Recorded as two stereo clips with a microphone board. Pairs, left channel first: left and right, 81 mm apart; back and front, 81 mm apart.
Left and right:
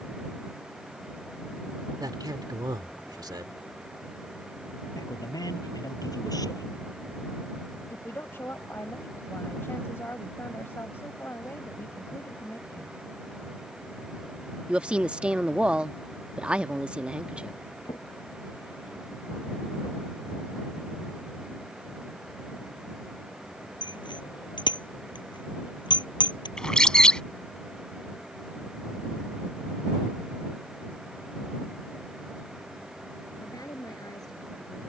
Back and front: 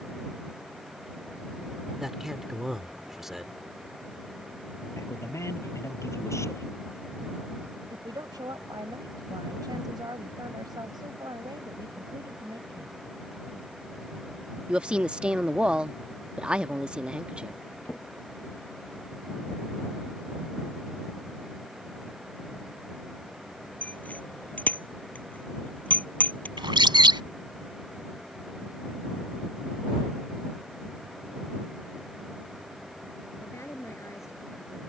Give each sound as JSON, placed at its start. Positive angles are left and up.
{"t": 2.0, "sound": "a man speaking", "azimuth_deg": -85}
{"t": 4.9, "sound": "a man speaking", "azimuth_deg": 130}
{"t": 7.9, "sound": "a woman speaking", "azimuth_deg": 30}
{"t": 14.7, "sound": "a woman speaking", "azimuth_deg": -50}
{"t": 17.9, "sound": "a drawer", "azimuth_deg": 120}
{"t": 23.8, "sound": "a bicycle bell", "azimuth_deg": 110}
{"t": 26.6, "sound": "a bird", "azimuth_deg": 10}
{"t": 33.4, "sound": "a woman speaking", "azimuth_deg": 130}